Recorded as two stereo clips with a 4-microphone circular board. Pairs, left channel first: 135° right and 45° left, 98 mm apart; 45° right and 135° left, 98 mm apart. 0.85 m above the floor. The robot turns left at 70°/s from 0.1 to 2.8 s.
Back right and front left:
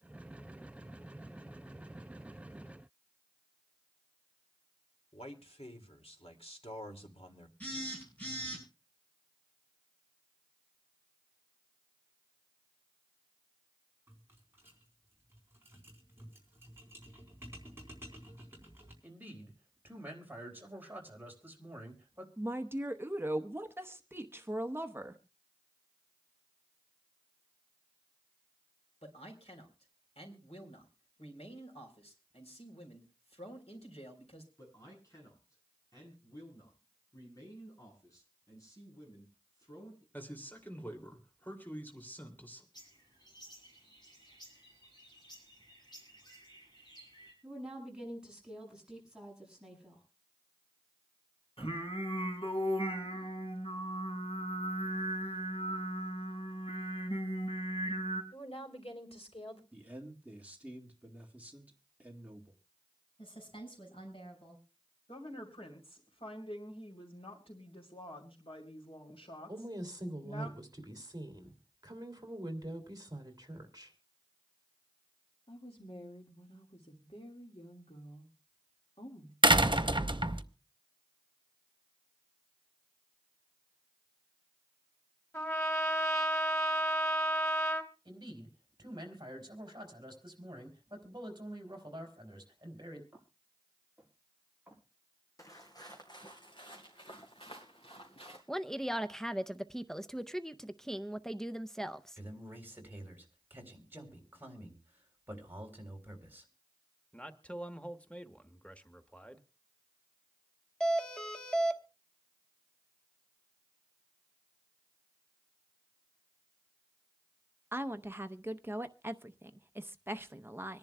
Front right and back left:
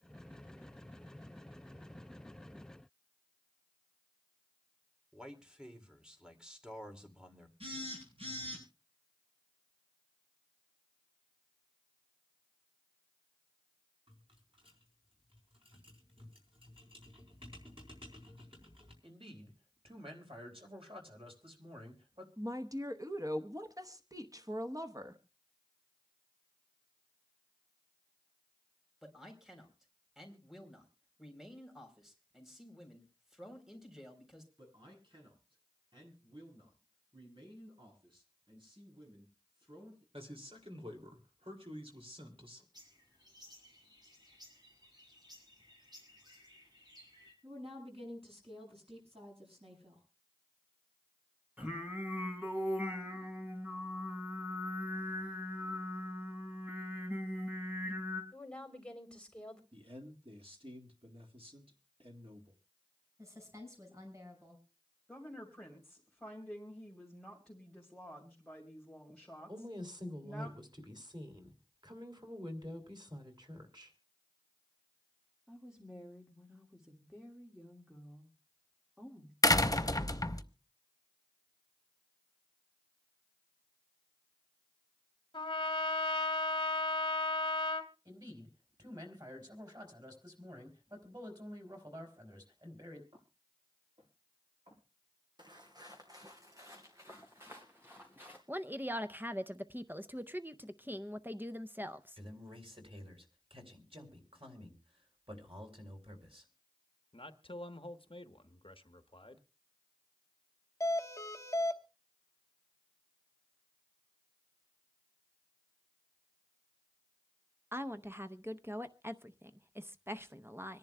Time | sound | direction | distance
5.1 | a man speaking | 145° right | 2.5 m
7.6 | a phone buzzing | 150° left | 9 m
14.1 | a rattle | 110° left | 4.5 m
19.0 | a man speaking | 115° left | 4 m
22.4 | a woman speaking | 100° left | 0.9 m
29.0 | a man speaking | 140° right | 4 m
34.6 | a man speaking | 170° left | 8.5 m
40.1 | a man speaking | 155° left | 2.5 m
42.7 | a bird | straight behind | 6 m
47.4 | a woman speaking | 125° left | 7.5 m
51.6 | singing | 155° right | 4.5 m
58.3 | a woman speaking | 125° right | 3.5 m
59.7 | a man speaking | 120° left | 1.9 m
63.2 | a woman speaking | 165° right | 6 m
65.1 | a woman speaking | 130° right | 3 m
69.5 | a woman speaking | 95° left | 2.5 m
75.5 | a woman speaking | 145° right | 1.9 m
79.4 | a door slam | 5° left | 0.8 m
85.3 | a trumpet | 75° right | 2 m
88.0 | a man speaking | 90° left | 4 m
93.1 | footsteps | 120° left | 5 m
95.4 | footsteps | 170° left | 2 m
98.5 | a woman speaking | 150° left | 0.5 m
102.2 | a man speaking | 115° left | 3.5 m
107.1 | a man speaking | 60° right | 1.1 m
110.8 | a doorbell | 60° right | 1.0 m
117.7 | a woman speaking | 90° left | 0.6 m